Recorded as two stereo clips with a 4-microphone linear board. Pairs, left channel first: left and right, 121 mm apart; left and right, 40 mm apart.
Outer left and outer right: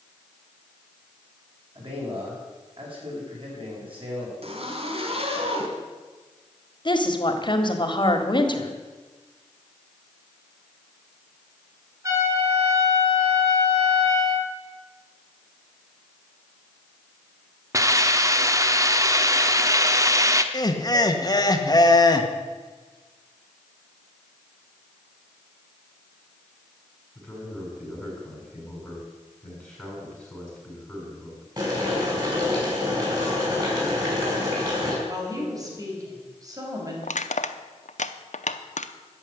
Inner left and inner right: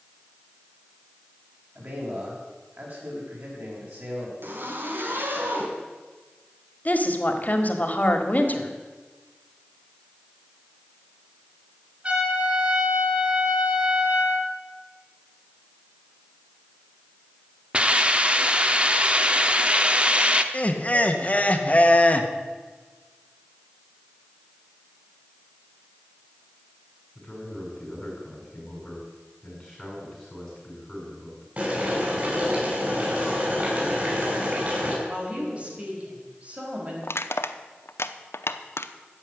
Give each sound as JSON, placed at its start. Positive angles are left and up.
{"t": 1.8, "sound": "a man speaking", "side_deg": -45, "distance_m": 5.0}
{"t": 4.4, "sound": "a zipper", "side_deg": -55, "distance_m": 2.5}
{"t": 6.8, "sound": "a woman speaking", "side_deg": 40, "distance_m": 1.5}
{"t": 12.0, "sound": "a trumpet", "side_deg": -30, "distance_m": 5.0}
{"t": 17.7, "sound": "a hiss", "side_deg": -25, "distance_m": 0.8}
{"t": 20.5, "sound": "laughter", "side_deg": 35, "distance_m": 1.2}
{"t": 27.1, "sound": "a man speaking", "side_deg": 10, "distance_m": 7.0}
{"t": 31.6, "sound": "boiling", "side_deg": -35, "distance_m": 5.5}
{"t": 35.1, "sound": "a woman speaking", "side_deg": -30, "distance_m": 4.5}
{"t": 37.0, "sound": "crushing", "side_deg": 80, "distance_m": 0.7}